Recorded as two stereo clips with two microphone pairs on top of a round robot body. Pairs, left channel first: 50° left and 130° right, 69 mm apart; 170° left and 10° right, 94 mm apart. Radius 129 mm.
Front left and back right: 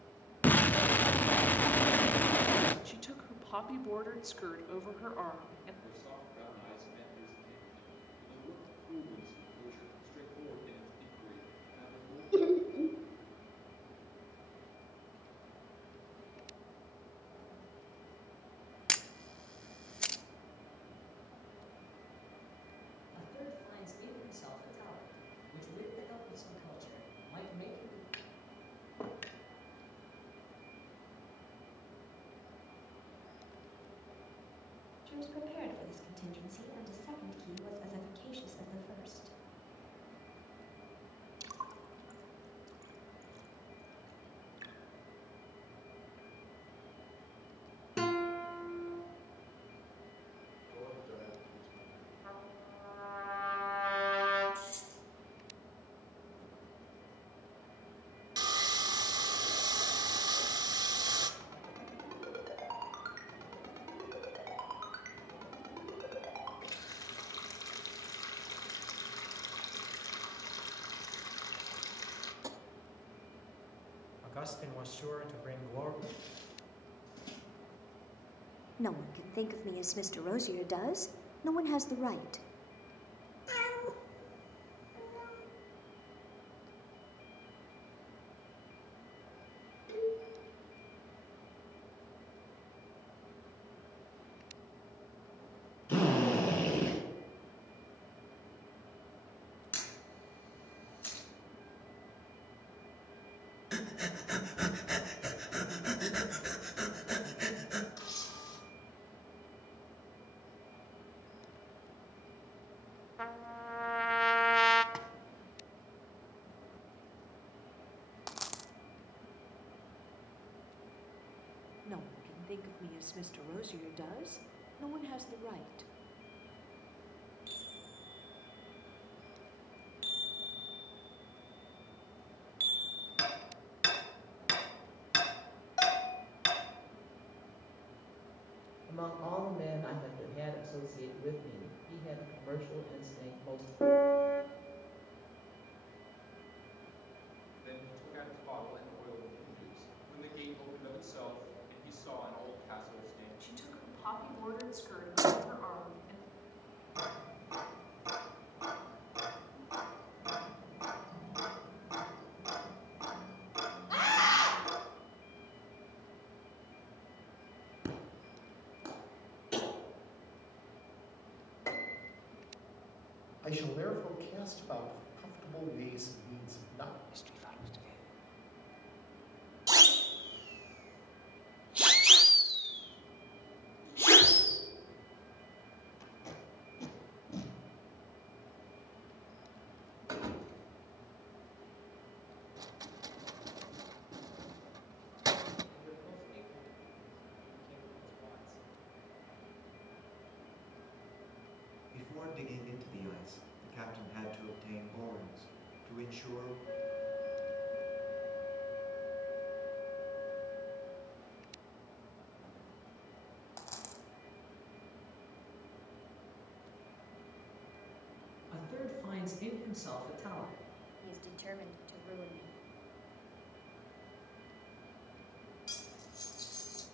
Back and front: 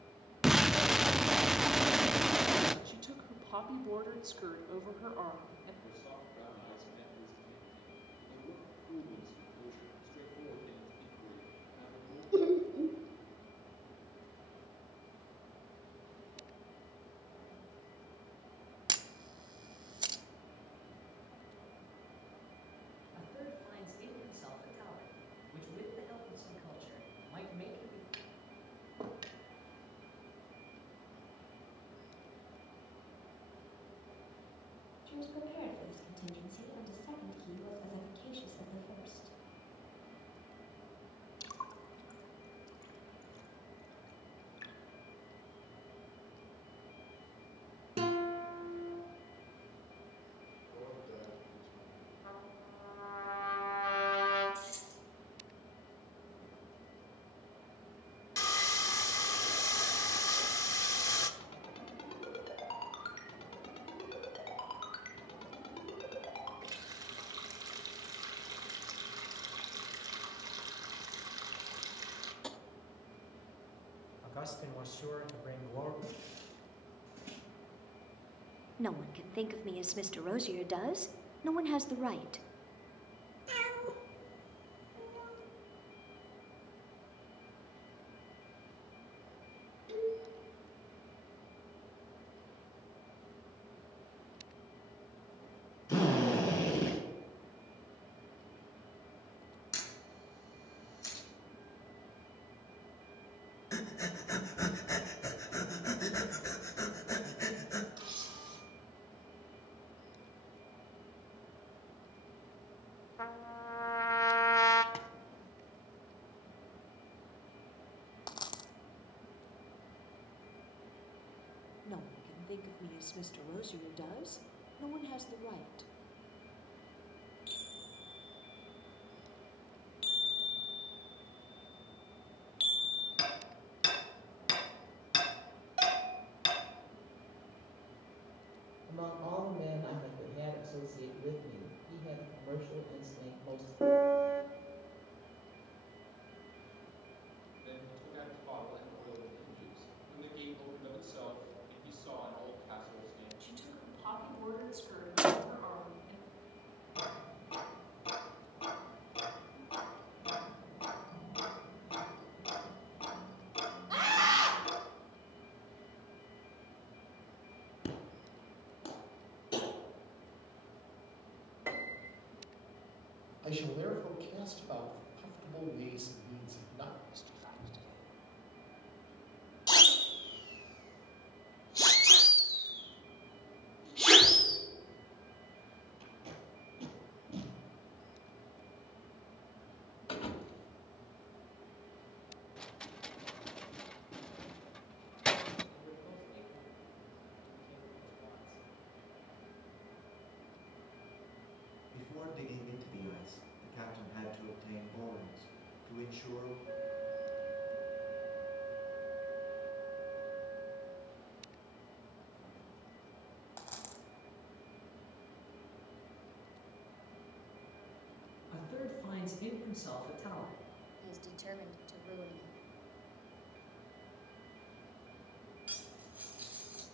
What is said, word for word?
She took her poppy-bordered skirt over her arm, and her soft brown eyes met his in a look of coolness and composure, straightforward in its inquiry, and a little A third finds in himself a talent, which with the help of some culture, might make him Trent prepared for this contingency, and a second key was as efficacious as the first. Augustine was sure to bring glory. No one can think of me as Mister Rosier does. No one has the right. No one can think of me as Mister Rosier does. No one has the right. Among all the men I have had associated with me, he had a commercial instinct most. Then he took out his bottle and oiled the hinges, when the gate opened of itself, and he saw an old castle standing. She took her poppy-bordered skirt over her arm, and I shall therefore cast about for comfortable ways and means of not Mister Before digging into the ice, the captain had to obtain borings to ensure A third finds in himself a talent. He is determined to ruin me.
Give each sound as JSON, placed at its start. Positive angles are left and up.
{"t": 0.4, "sound": "an explosion", "azimuth_deg": 80, "distance_m": 0.9}
{"t": 2.9, "sound": "a woman speaking", "azimuth_deg": -25, "distance_m": 1.7}
{"t": 5.8, "sound": "a man speaking", "azimuth_deg": 125, "distance_m": 8.0}
{"t": 12.3, "sound": "laughter", "azimuth_deg": -35, "distance_m": 1.6}
{"t": 18.9, "sound": "a camera shutter", "azimuth_deg": -5, "distance_m": 0.8}
{"t": 23.1, "sound": "a man speaking", "azimuth_deg": 65, "distance_m": 5.0}
{"t": 28.1, "sound": "tapping", "azimuth_deg": 15, "distance_m": 1.9}
{"t": 35.1, "sound": "a woman speaking", "azimuth_deg": 135, "distance_m": 4.0}
{"t": 41.4, "sound": "a splash", "azimuth_deg": -160, "distance_m": 1.6}
{"t": 48.0, "sound": "a guitar", "azimuth_deg": -35, "distance_m": 1.5}
{"t": 50.7, "sound": "a man speaking", "azimuth_deg": 140, "distance_m": 7.0}
{"t": 52.2, "sound": "a trumpet", "azimuth_deg": 125, "distance_m": 7.5}
{"t": 54.5, "sound": "keys jangling", "azimuth_deg": 105, "distance_m": 4.5}
{"t": 58.4, "sound": "sawing", "azimuth_deg": -145, "distance_m": 1.2}
{"t": 61.4, "sound": "a ringtone", "azimuth_deg": 180, "distance_m": 3.0}
{"t": 66.6, "sound": "a running tap", "azimuth_deg": 35, "distance_m": 1.7}
{"t": 72.4, "sound": "tapping", "azimuth_deg": -120, "distance_m": 1.1}
{"t": 74.2, "sound": "a man speaking", "azimuth_deg": 125, "distance_m": 3.0}
{"t": 76.0, "sound": "footsteps", "azimuth_deg": 45, "distance_m": 8.5}
{"t": 78.8, "sound": "a woman speaking", "azimuth_deg": 70, "distance_m": 1.1}
{"t": 83.5, "sound": "a cat meowing", "azimuth_deg": 0, "distance_m": 0.8}
{"t": 89.9, "sound": "a cowbell", "azimuth_deg": 0, "distance_m": 2.5}
{"t": 95.9, "sound": "a drill", "azimuth_deg": 110, "distance_m": 6.5}
{"t": 99.7, "sound": "a camera shutter", "azimuth_deg": 110, "distance_m": 4.5}
{"t": 103.7, "sound": "breathing", "azimuth_deg": 135, "distance_m": 1.7}
{"t": 108.0, "sound": "a camera shutter", "azimuth_deg": 30, "distance_m": 6.5}
{"t": 113.2, "sound": "a trumpet", "azimuth_deg": 125, "distance_m": 1.0}
{"t": 114.9, "sound": "a splash", "azimuth_deg": 155, "distance_m": 1.0}
{"t": 118.3, "sound": "a dropped coin", "azimuth_deg": 130, "distance_m": 0.7}
{"t": 121.8, "sound": "a woman speaking", "azimuth_deg": 155, "distance_m": 1.4}
{"t": 127.5, "sound": "a chime", "azimuth_deg": -175, "distance_m": 3.5}
{"t": 133.2, "sound": "hammering", "azimuth_deg": 125, "distance_m": 3.5}
{"t": 135.8, "sound": "a bell", "azimuth_deg": 10, "distance_m": 0.5}
{"t": 138.9, "sound": "a woman speaking", "azimuth_deg": -15, "distance_m": 2.5}
{"t": 143.8, "sound": "a piano", "azimuth_deg": 40, "distance_m": 1.5}
{"t": 147.6, "sound": "a man speaking", "azimuth_deg": 20, "distance_m": 4.5}
{"t": 153.4, "sound": "a woman speaking", "azimuth_deg": 0, "distance_m": 5.0}
{"t": 155.2, "sound": "a door slam", "azimuth_deg": -95, "distance_m": 0.7}
{"t": 156.9, "sound": "ticking", "azimuth_deg": -175, "distance_m": 5.0}
{"t": 163.9, "sound": "a scream", "azimuth_deg": 35, "distance_m": 3.5}
{"t": 167.8, "sound": "an explosion", "azimuth_deg": 175, "distance_m": 2.0}
{"t": 169.5, "sound": "tapping", "azimuth_deg": 130, "distance_m": 7.5}
{"t": 171.7, "sound": "a piano", "azimuth_deg": 50, "distance_m": 1.7}
{"t": 173.4, "sound": "a man speaking", "azimuth_deg": 5, "distance_m": 3.5}
{"t": 177.1, "sound": "whispering", "azimuth_deg": -20, "distance_m": 1.7}
{"t": 179.7, "sound": "a siren", "azimuth_deg": -165, "distance_m": 2.5}
{"t": 186.0, "sound": "tape being pulled", "azimuth_deg": 5, "distance_m": 3.0}
{"t": 190.1, "sound": "a thud", "azimuth_deg": -170, "distance_m": 1.5}
{"t": 192.6, "sound": "a rattle", "azimuth_deg": -120, "distance_m": 0.6}
{"t": 195.7, "sound": "a man speaking", "azimuth_deg": 135, "distance_m": 4.0}
{"t": 201.9, "sound": "a man speaking", "azimuth_deg": 135, "distance_m": 5.5}
{"t": 206.7, "sound": "a flute", "azimuth_deg": 35, "distance_m": 0.9}
{"t": 213.6, "sound": "a dropped coin", "azimuth_deg": 100, "distance_m": 1.8}
{"t": 218.5, "sound": "a man speaking", "azimuth_deg": 140, "distance_m": 6.0}
{"t": 221.0, "sound": "a woman speaking", "azimuth_deg": -65, "distance_m": 1.3}
{"t": 225.7, "sound": "cutlery clinking", "azimuth_deg": 60, "distance_m": 2.5}